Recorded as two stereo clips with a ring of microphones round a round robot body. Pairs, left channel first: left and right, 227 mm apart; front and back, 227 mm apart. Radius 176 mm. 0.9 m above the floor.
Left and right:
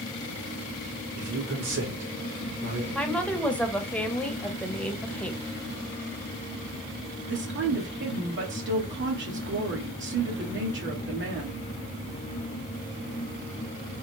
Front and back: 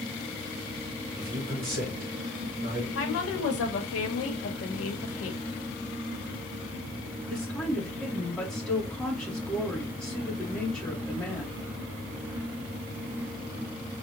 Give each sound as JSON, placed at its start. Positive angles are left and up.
{"t": 1.2, "sound": "a man speaking", "azimuth_deg": -125, "distance_m": 1.1}
{"t": 3.0, "sound": "a woman speaking", "azimuth_deg": 5, "distance_m": 0.9}
{"t": 7.3, "sound": "a woman speaking", "azimuth_deg": -85, "distance_m": 1.1}